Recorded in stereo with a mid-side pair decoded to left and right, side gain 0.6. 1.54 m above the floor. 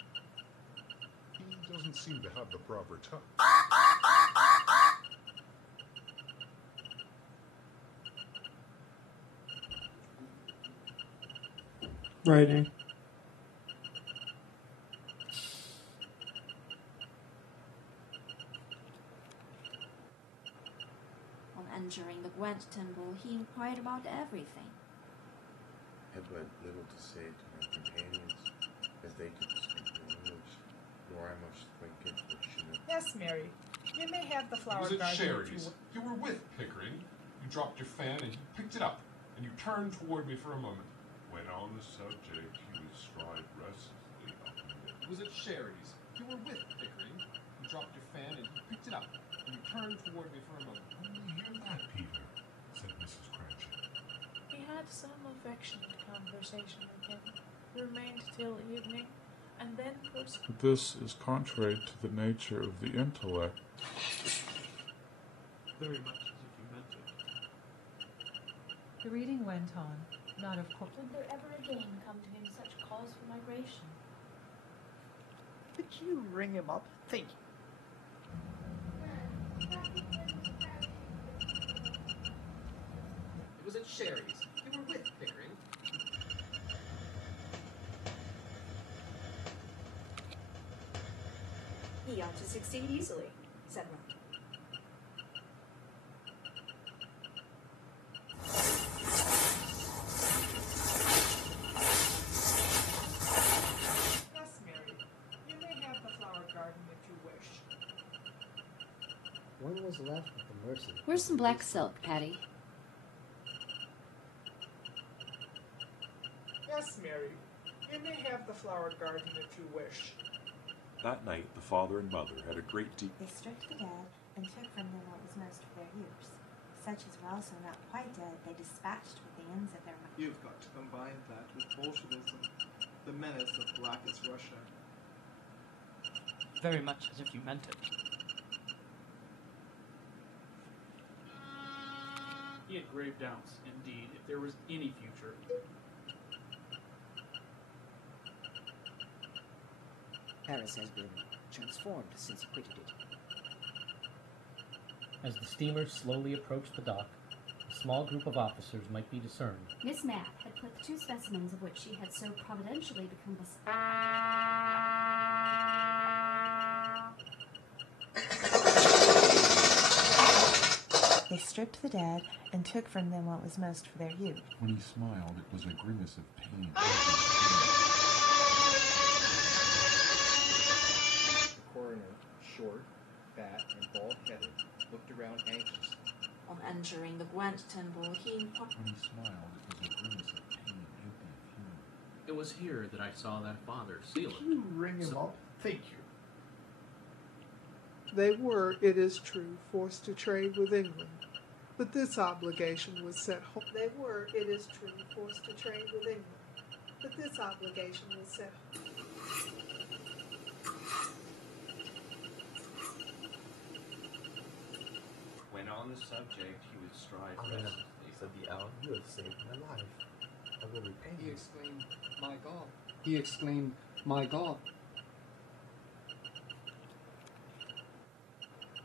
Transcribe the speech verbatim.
He doesn't seem to have the proper touch. Writing. On entering the Gwent temple, he inquired about everything. Edward had little to say to my companions, as they could speak no English, nor I much think it fortunate. Yes, Mary. You may have the flower garden. It was at Sherry's. You were with Pickering. You dropped your fan and you picked it up, and you turned toward me for a moment. When on the subject, he would stride restlessly up and down. It was at Sherry's. You were with Pickering. You dropped your fan and you picked it up, and you turned toward me for a moment. Only hear that, Peter, said Missus Cratchit. He had some affectionate conversation with him, remained till evening, and then proceeded. This is contrary to the nature of the intellect. Very much as if you meant it. The reading went on. Not of course. Would there ever again come to him such cause for migration? Did you ring him up? Thank you. It was at Sherry's. You were with Pickering. He ought to succeed easily, said Ron. One was left at the mercy. Where's some black silk, Patty? Yes, Mary. You may have the flower garden if you wish. That night, the father and mother had a great deal. They stripped the dead and took from them what was most for their use. Such as were also not quite dead, they dispatched with the ends of their mouths. You've got to combine that with Bolshevism, the menace of blackest Russia. Very much as if you meant it. He had grave doubts, indeed, if there was any future. Paris has been transformed since he quitted it. As the steamer slowly approached the dock, a small group of officers might be discerned. Miss Mapp had put the two specimens of which she had so providentially become the... They stripped the dead and took from them what was most for their use. When he smiled, it was a grimace of pain. The coroner, short, fat, and bald-headed, looked around anxiously. On entering the Gwent temple, he... When he smiled, it was a grimace of pain, empty of humor. It was here that I saw that father seal it. Did you ring him so up? Thank you. They were, it is true, forced to trade with England, but this obligation was set home. They were, it is true, forced to trade with England, but this obligation was set home. When on the subject, he would stride restlessly, said the owl, you have saved my life. I will repay you. He exclaimed, my God. He exclaimed, my God.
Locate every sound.
1.4 s a man speaking: 30° left, 0.8 m
3.4 s an alarm: 70° left, 1.8 m
9.7 s writing: 55° left, 0.8 m
15.3 s a hiss: 50° left, 1.5 m
21.6 s a woman speaking: 60° left, 0.7 m
26.1 s a man speaking: 35° left, 1.8 m
32.9 s a woman speaking: 35° left, 1.1 m
34.7 s a man speaking: 55° left, 2.5 m
41.3 s a man speaking: 55° left, 2.5 m
45.0 s a man speaking: 50° left, 2 m
51.0 s a man speaking: 50° left, 3 m
54.5 s a woman speaking: 45° left, 1.2 m
60.5 s a man speaking: 15° left, 0.6 m
63.8 s a sneeze: 60° left, 1.1 m
65.8 s a woman speaking: 25° left, 1.1 m
69.0 s a woman speaking: 30° left, 1.0 m
71.0 s a woman speaking: 55° left, 2.5 m
75.8 s a man speaking: 60° left, 0.5 m
78.3 s a child speaking: 40° left, 1.2 m
83.6 s a man speaking: 70° left, 2.5 m
86.1 s a hiss: 40° left, 1.1 m
92.0 s a woman speaking: 65° left, 2.0 m
98.3 s crumpling: 50° left, 1.0 m
104.3 s a woman speaking: 45° left, 2 m
109.6 s a man speaking: 40° left, 0.8 m
111.1 s a woman speaking: 55° left, 0.6 m
116.7 s a woman speaking: 70° left, 2.5 m
121.0 s a man speaking: 65° left, 0.6 m
123.2 s a woman speaking: 40° left, 1.6 m
130.2 s a woman speaking: 45° left, 2.5 m
136.6 s a woman speaking: 60° right, 0.6 m
141.2 s a violin: 45° left, 2.5 m
142.7 s a man speaking: 55° left, 1.3 m
145.5 s a cowbell: 45° left, 3 m
150.5 s a man speaking: 45° left, 0.6 m
155.2 s a man speaking: 45° right, 0.5 m
159.8 s a woman speaking: 35° left, 1.3 m
163.7 s a trumpet: 60° left, 0.8 m
168.2 s a drill: 35° left, 0.5 m
171.3 s a woman speaking: straight ahead, 0.7 m
174.6 s a man speaking: 65° right, 0.6 m
176.8 s a scream: 55° left, 1.6 m
181.6 s a man speaking: 40° left, 2.5 m
186.5 s a woman speaking: 65° left, 1.7 m
188.8 s a man speaking: 50° left, 2.0 m
192.3 s a man speaking: 35° left, 1.7 m
194.2 s a man speaking: 65° left, 0.9 m
198.1 s a woman speaking: 35° left, 0.7 m
203.7 s a woman speaking: 60° left, 1.5 m
208.8 s cutlery clinking: 40° left, 2.5 m
215.5 s a man speaking: 70° left, 2 m
217.4 s a man speaking: 50° left, 1.4 m
221.2 s a man speaking: 50° left, 1.3 m
223.1 s a man speaking: 55° left, 0.6 m